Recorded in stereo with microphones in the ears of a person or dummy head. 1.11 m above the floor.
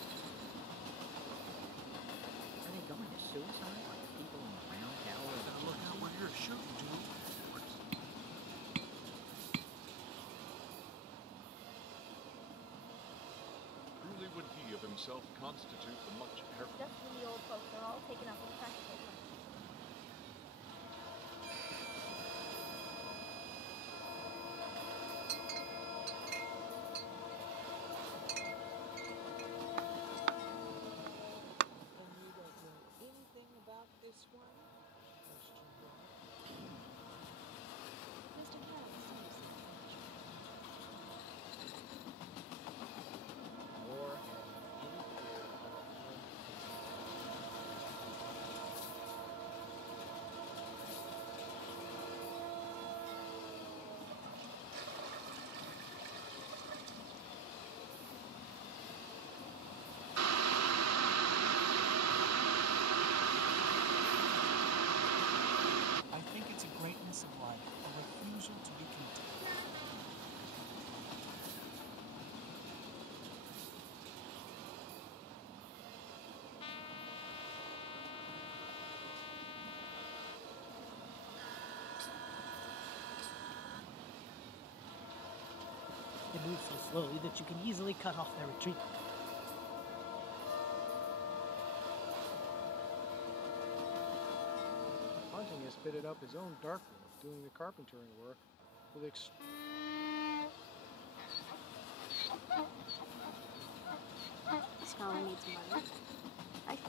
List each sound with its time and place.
2.6 s a man speaking: 15° right (ahead or behind)
5.5 s a man speaking: 75° right (ahead or behind)
7.9 s hammering: 35° right (ahead or behind)
14.0 s a man speaking: 5° right (ahead or behind)
16.8 s a woman speaking: centre (ahead or behind)
21.4 s a violin: 60° right (ahead or behind)
25.3 s a clink: 55° right (ahead or behind)
31.9 s a woman speaking: 25° right (ahead or behind)
36.3 s a gunshot: 35° right (ahead or behind)
38.3 s a woman speaking: 60° right (ahead or behind)
43.8 s a man speaking: 5° right (ahead or behind)
54.0 s a toilet flushing: 60° right (ahead or behind)
60.2 s boiling: 80° right
66.1 s a man speaking: 35° right (ahead or behind)
69.3 s a child speaking: 25° right (ahead or behind)
76.6 s a trumpet: 30° left (ahead or behind)
81.4 s singing: 75° right (ahead or behind)
86.3 s a man speaking: 10° left (ahead or behind)
90.4 s a flute: 70° left (ahead or behind)
95.3 s a man speaking: 5° left (ahead or behind)
99.4 s a shout: 50° left (ahead or behind)
104.8 s a woman speaking: 15° left (ahead or behind)